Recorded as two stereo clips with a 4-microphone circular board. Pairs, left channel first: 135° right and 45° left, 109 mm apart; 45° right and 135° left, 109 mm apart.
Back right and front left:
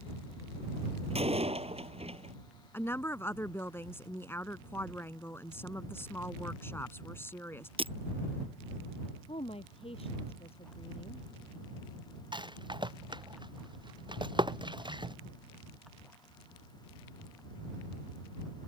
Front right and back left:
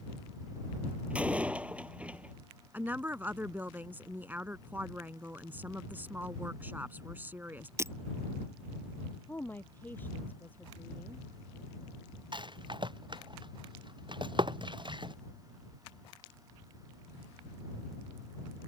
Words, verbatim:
A number of other buildings in the outer quadrangle and some of the small workshops were serious. Oh, my patience disagreeing.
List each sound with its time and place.
1.1 s a door slam: 55° left
2.7 s a woman speaking: 175° right
7.8 s breaking glass: 70° left
9.3 s a woman speaking: 115° right
12.3 s a rattle: 90° left